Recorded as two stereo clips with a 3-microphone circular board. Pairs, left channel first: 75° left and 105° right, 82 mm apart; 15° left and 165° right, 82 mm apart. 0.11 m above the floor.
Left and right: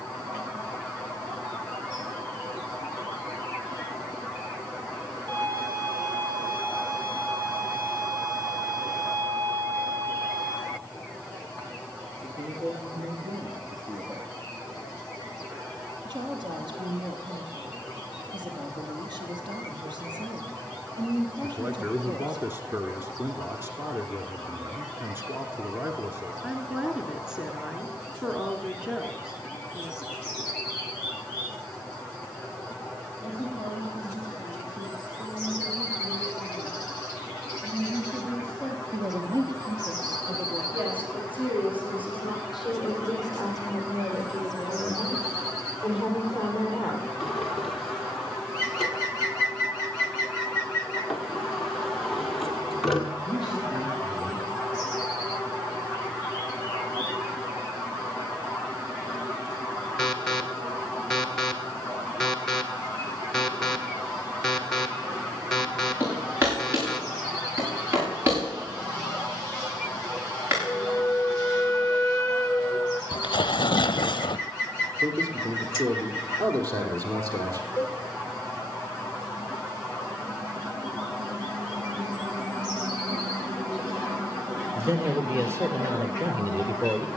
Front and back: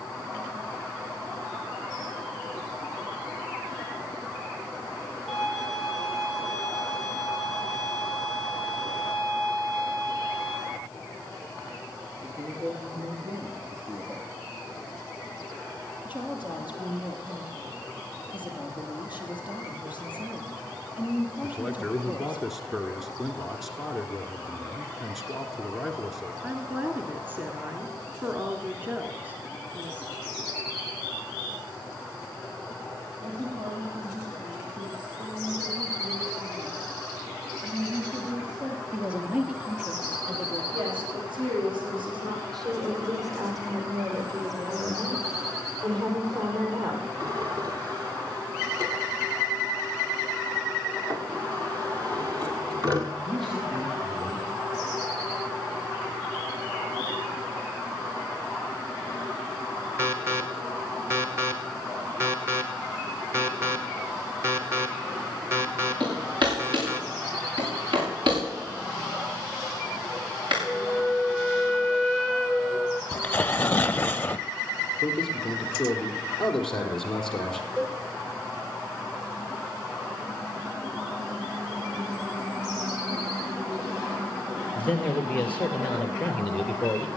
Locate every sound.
5.3 s a violin: 60° right, 4 m
12.2 s a man speaking: 120° right, 2 m
16.1 s a woman speaking: 100° right, 3 m
21.4 s a man speaking: 85° right, 1.3 m
26.4 s a woman speaking: 170° right, 1.1 m
33.2 s a woman speaking: 160° right, 3.5 m
38.9 s a woman speaking: 95° right, 1.9 m
40.7 s a woman speaking: 175° right, 6 m
42.5 s a woman speaking: 170° left, 4.5 m
47.2 s a sliding door: 165° left, 1.7 m
53.2 s a man speaking: straight behind, 9 m
60.0 s an alarm: 155° left, 1.6 m
66.0 s hammering: 165° right, 8 m
70.6 s a flute: 145° left, 1.3 m
73.1 s tearing paper: 85° left, 0.6 m
75.0 s a man speaking: 70° right, 3 m
77.8 s a cowbell: 135° left, 1.4 m
84.8 s a man speaking: 55° right, 2 m